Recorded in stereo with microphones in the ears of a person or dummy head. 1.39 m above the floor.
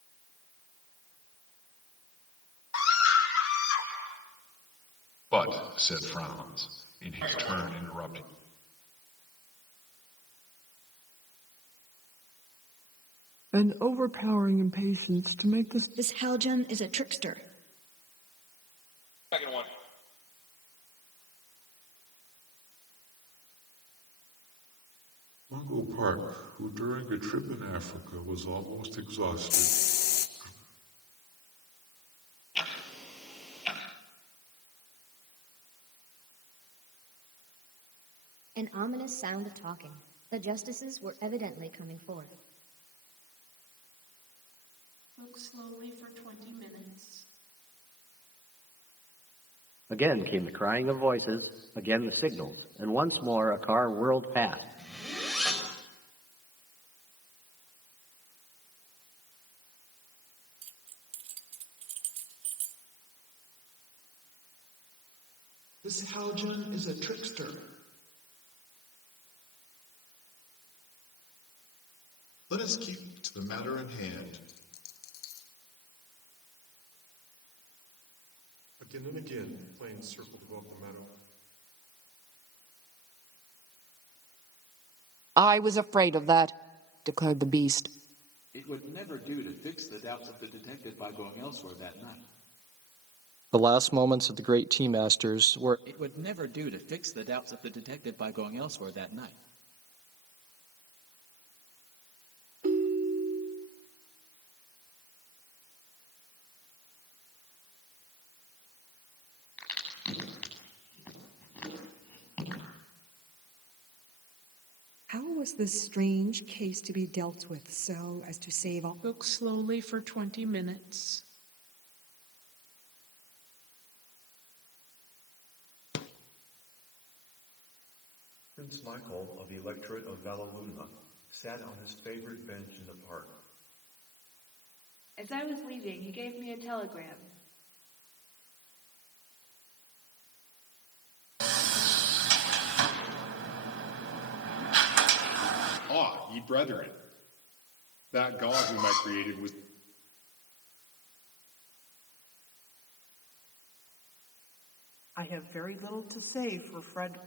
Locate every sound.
2.7 s a scream: 80° left, 5 m; by 3.9 s 70° left (ahead or behind), 4.5 m
5.3 s a man speaking: 5° left (ahead or behind), 5 m
7.2 s a man speaking: 60° right (ahead or behind), 10 m
13.5 s a woman speaking: 15° right (ahead or behind), 0.9 m
16.0 s a woman speaking: 35° right (ahead or behind), 1.6 m
19.3 s a man speaking: 35° left (ahead or behind), 2 m
25.5 s a man speaking: 70° right (ahead or behind), 3.5 m
29.5 s a hiss: 50° left (ahead or behind), 1.7 m
32.5 s ticking: centre (ahead or behind), 6.5 m
38.6 s a woman speaking: 45° right (ahead or behind), 1.6 m
45.2 s a woman speaking: 65° right (ahead or behind), 8.5 m
49.9 s a man speaking: 10° right (ahead or behind), 1.7 m
54.8 s a zipper: centre (ahead or behind), 6 m
60.6 s keys jangling: 35° right (ahead or behind), 2.5 m
65.8 s a woman speaking: 35° right (ahead or behind), 5.5 m
72.5 s a man speaking: 70° left (ahead or behind), 5.5 m
74.5 s a dropped coin: 80° left, 7 m
78.8 s a man speaking: 75° right (ahead or behind), 6 m
85.4 s a woman speaking: 20° right (ahead or behind), 0.5 m
88.5 s a man speaking: 20° left (ahead or behind), 4 m
93.5 s a man speaking: 20° right (ahead or behind), 0.5 m
95.9 s a man speaking: 55° right (ahead or behind), 1.6 m
102.6 s a ringtone: 45° right (ahead or behind), 2 m
109.6 s a crack: 10° left (ahead or behind), 9 m
115.1 s a woman speaking: 45° right (ahead or behind), 1.3 m
119.0 s a woman speaking: 50° right (ahead or behind), 1.4 m
125.9 s a rattle: 55° left (ahead or behind), 0.8 m
128.6 s a man speaking: 15° left (ahead or behind), 6.5 m
135.2 s a woman speaking: 10° left (ahead or behind), 4.5 m
141.4 s a sliding door: 75° right (ahead or behind), 3.5 m
145.9 s a man speaking: 55° left (ahead or behind), 3 m
148.5 s a squeak: 75° left (ahead or behind), 1.5 m
155.2 s a woman speaking: 10° left (ahead or behind), 2.5 m